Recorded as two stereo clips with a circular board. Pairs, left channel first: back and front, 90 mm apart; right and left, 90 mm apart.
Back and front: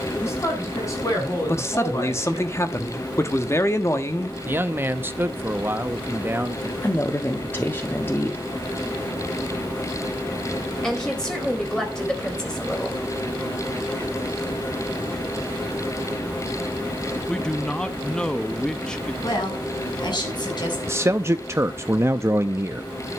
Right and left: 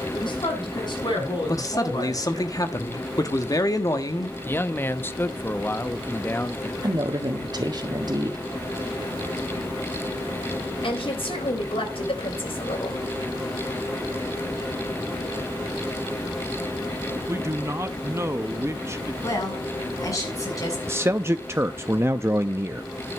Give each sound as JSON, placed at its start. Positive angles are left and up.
{"t": 0.1, "sound": "a woman speaking", "azimuth_deg": -120, "distance_m": 5.5}
{"t": 1.5, "sound": "a man speaking", "azimuth_deg": -130, "distance_m": 1.5}
{"t": 4.5, "sound": "a man speaking", "azimuth_deg": -45, "distance_m": 1.0}
{"t": 6.8, "sound": "a woman speaking", "azimuth_deg": 115, "distance_m": 1.7}
{"t": 10.8, "sound": "a woman speaking", "azimuth_deg": -100, "distance_m": 4.5}
{"t": 17.3, "sound": "a man speaking", "azimuth_deg": 105, "distance_m": 1.0}
{"t": 19.2, "sound": "a woman speaking", "azimuth_deg": -140, "distance_m": 7.5}
{"t": 20.9, "sound": "a man speaking", "azimuth_deg": 45, "distance_m": 0.6}